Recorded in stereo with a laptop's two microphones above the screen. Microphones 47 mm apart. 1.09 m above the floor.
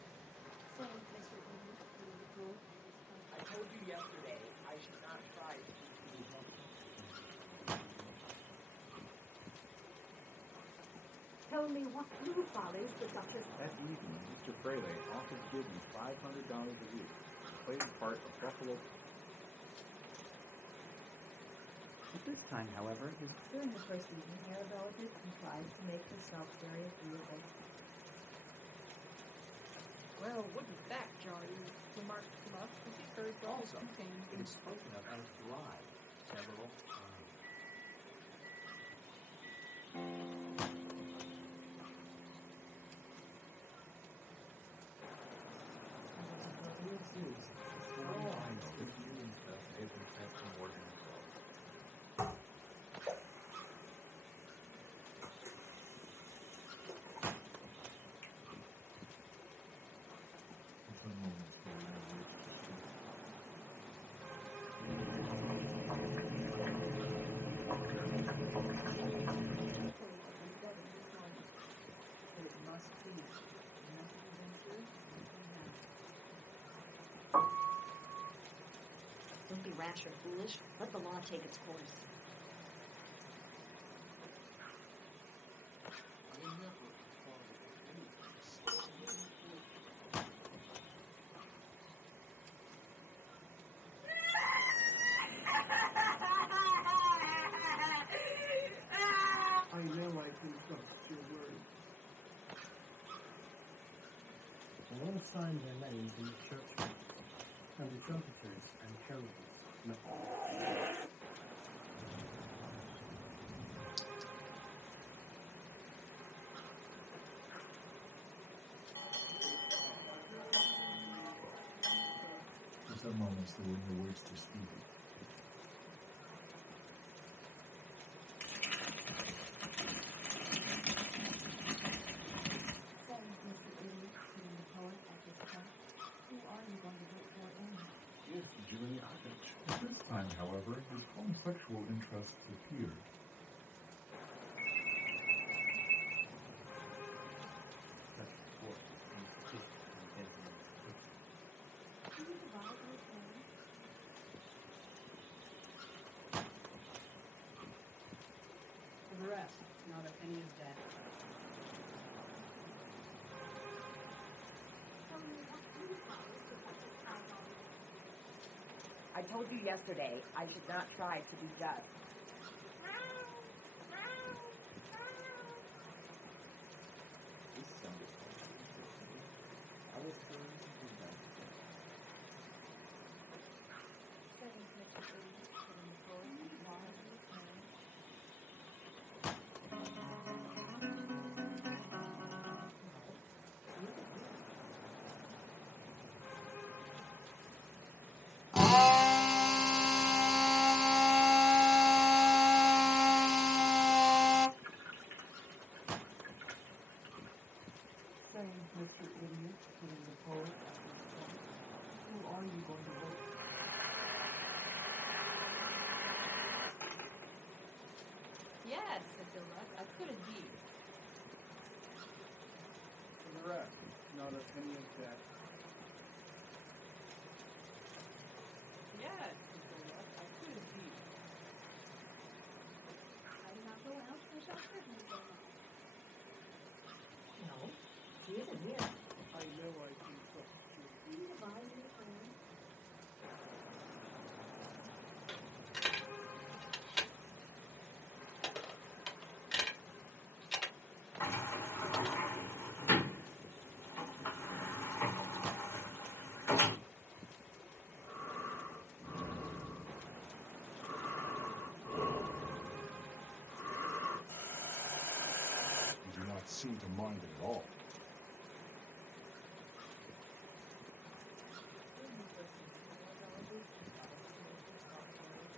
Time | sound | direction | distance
0.7 | a woman speaking | 40° left (ahead or behind) | 0.7 m
3.3 | a woman speaking | 20° right (ahead or behind) | 0.8 m
6.0 | a man speaking | 45° left (ahead or behind) | 1.1 m
11.5 | a woman speaking | 45° left (ahead or behind) | 0.8 m
13.6 | a man speaking | 35° left (ahead or behind) | 0.5 m
17.8 | breaking glass | 65° right (ahead or behind) | 1.4 m
22.1 | a man speaking | 35° right (ahead or behind) | 0.5 m
23.5 | a woman speaking | 60° left (ahead or behind) | 0.8 m
30.2 | a woman speaking | 10° left (ahead or behind) | 0.7 m
33.5 | a man speaking | 15° left (ahead or behind) | 0.9 m
37.4 | a microwave | 40° right (ahead or behind) | 0.7 m
39.9 | a guitar | 55° left (ahead or behind) | 0.6 m
46.2 | a woman speaking | 45° left (ahead or behind) | 0.8 m
48.0 | a man speaking | 55° left (ahead or behind) | 1.3 m
52.2 | dishes clattering | 70° right (ahead or behind) | 1.5 m
58.2 | a finger snap | 55° left (ahead or behind) | 1.2 m
60.9 | a man speaking | 65° right (ahead or behind) | 1.6 m
64.8 | boiling | 55° right (ahead or behind) | 1.7 m
70.0 | a woman speaking | 70° right (ahead or behind) | 1.3 m
72.3 | a woman speaking | 75° left (ahead or behind) | 0.6 m
77.3 | a piano | 55° right (ahead or behind) | 1.1 m
79.5 | a woman speaking | 20° right (ahead or behind) | 0.7 m
86.3 | a man speaking | 10° right (ahead or behind) | 0.5 m
88.6 | breaking glass | 60° right (ahead or behind) | 1.1 m
94.0 | crying | 70° right (ahead or behind) | 1.5 m
99.7 | a woman speaking | 70° right (ahead or behind) | 1.4 m
104.9 | a man speaking | 55° left (ahead or behind) | 1.4 m
110.0 | a zipper | 55° right (ahead or behind) | 0.8 m
111.9 | a camera shutter | 50° right (ahead or behind) | 0.6 m
114.0 | a clink | 15° left (ahead or behind) | 0.6 m
119.0 | a bell | 70° left (ahead or behind) | 0.8 m
122.9 | a man speaking | 5° right (ahead or behind) | 0.5 m
128.4 | crumpling | 30° left (ahead or behind) | 0.9 m
133.0 | a woman speaking | 55° right (ahead or behind) | 1.7 m
138.3 | a man speaking | 30° right (ahead or behind) | 0.8 m
139.7 | a man speaking | 50° left (ahead or behind) | 1.4 m
144.6 | an alarm | 65° left (ahead or behind) | 1.0 m
148.1 | a man speaking | 55° right (ahead or behind) | 1.8 m
152.2 | a woman speaking | 55° right (ahead or behind) | 1.8 m
159.1 | a man speaking | 15° right (ahead or behind) | 0.8 m
165.1 | a woman speaking | 55° left (ahead or behind) | 1.3 m
169.1 | a woman speaking | 35° left (ahead or behind) | 0.6 m
172.8 | a cat meowing | 65° left (ahead or behind) | 0.7 m
177.6 | a man speaking | 75° right (ahead or behind) | 0.6 m
184.3 | a woman speaking | 25° left (ahead or behind) | 0.6 m
186.2 | a woman speaking | 55° right (ahead or behind) | 1.8 m
189.7 | a guitar | 55° right (ahead or behind) | 0.6 m
192.8 | a woman speaking | 15° right (ahead or behind) | 1.1 m
198.5 | a drill | 15° right (ahead or behind) | 0.7 m
204.6 | keys jangling | 90° right | 1.0 m
208.2 | a woman speaking | 55° right (ahead or behind) | 1.8 m
213.4 | sawing | 35° right (ahead or behind) | 0.6 m
216.8 | a dropped coin | 55° left (ahead or behind) | 1.3 m
218.6 | a woman speaking | 10° right (ahead or behind) | 0.6 m
223.2 | a man speaking | 40° right (ahead or behind) | 0.7 m
228.9 | a woman speaking | 30° right (ahead or behind) | 0.7 m
233.4 | a woman speaking | 20° right (ahead or behind) | 0.8 m
237.4 | a woman speaking | 55° left (ahead or behind) | 1.3 m
239.3 | a woman speaking | 55° right (ahead or behind) | 0.6 m
241.1 | a woman speaking | 70° right (ahead or behind) | 1.3 m
245.3 | a dropped coin | 15° left (ahead or behind) | 0.8 m
251.2 | a sliding door | 50° left (ahead or behind) | 0.8 m
257.7 | breathing | 50° left (ahead or behind) | 0.9 m
264.3 | boiling | 50° left (ahead or behind) | 1.1 m
266.0 | a man speaking | 5° left (ahead or behind) | 0.5 m
272.0 | a woman speaking | 65° right (ahead or behind) | 1.5 m